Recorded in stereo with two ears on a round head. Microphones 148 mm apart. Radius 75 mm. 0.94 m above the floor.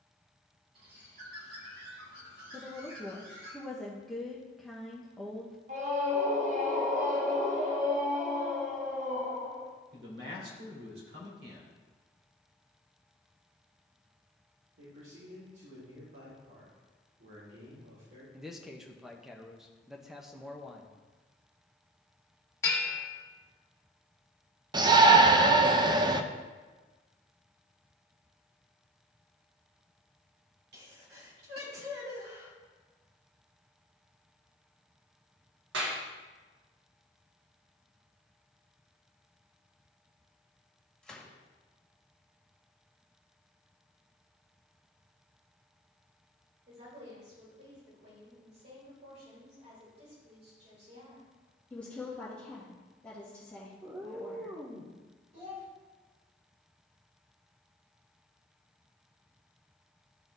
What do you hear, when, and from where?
0.8 s a bird: 75° right (ahead or behind), 2 m
2.5 s a woman speaking: centre (ahead or behind), 0.8 m
5.7 s a scream: 45° right (ahead or behind), 1.3 m
9.9 s a man speaking: 65° right (ahead or behind), 2.5 m
14.8 s a man speaking: 75° right (ahead or behind), 3 m
18.3 s a man speaking: 5° right (ahead or behind), 0.7 m
22.6 s a bell: 20° left (ahead or behind), 1.6 m
24.7 s a shout: 25° right (ahead or behind), 0.6 m
30.7 s a sneeze: 65° right (ahead or behind), 2.5 m
35.7 s a clap: 75° right (ahead or behind), 1.4 m
41.0 s a gunshot: 5° left (ahead or behind), 1.7 m
46.7 s a woman speaking: 65° right (ahead or behind), 4 m
51.7 s a woman speaking: 10° left (ahead or behind), 1.6 m
53.8 s a cat meowing: 20° right (ahead or behind), 0.9 m
55.3 s a child speaking: 40° right (ahead or behind), 2.5 m